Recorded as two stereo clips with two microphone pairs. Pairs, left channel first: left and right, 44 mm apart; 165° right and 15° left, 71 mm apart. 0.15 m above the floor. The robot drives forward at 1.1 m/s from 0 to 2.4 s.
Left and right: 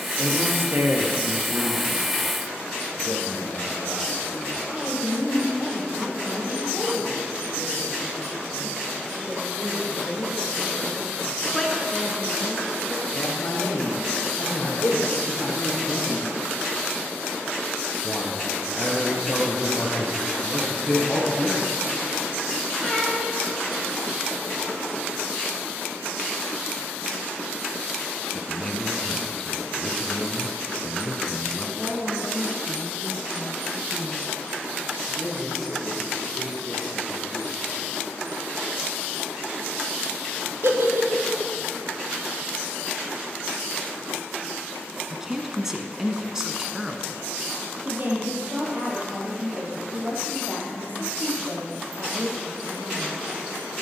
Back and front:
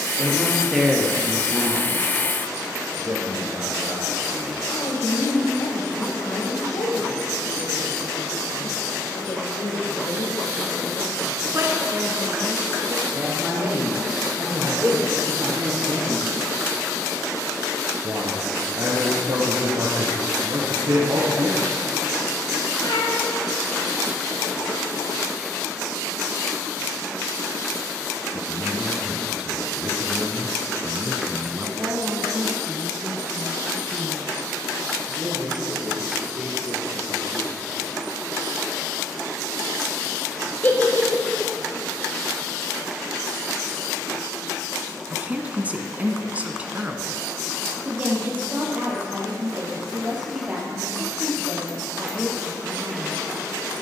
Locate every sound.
0.2 s a man speaking: 55° right, 3 m; by 2.0 s 100° right, 2.5 m
3.0 s a man speaking: 80° left, 3.5 m
4.7 s a woman speaking: 155° right, 5.5 m
11.5 s a woman speaking: 10° left, 1.4 m
13.1 s a man speaking: 60° left, 4.5 m
18.0 s a man speaking: 10° left, 3 m
22.8 s a cat meowing: 165° right, 4.5 m
28.3 s a man speaking: 65° left, 1.5 m
31.8 s a woman speaking: 55° left, 1.2 m
35.0 s a man speaking: 10° right, 5.5 m
40.6 s a giggle: 100° right, 2 m
45.1 s a woman speaking: 25° right, 1.3 m
47.9 s a woman speaking: 45° right, 4 m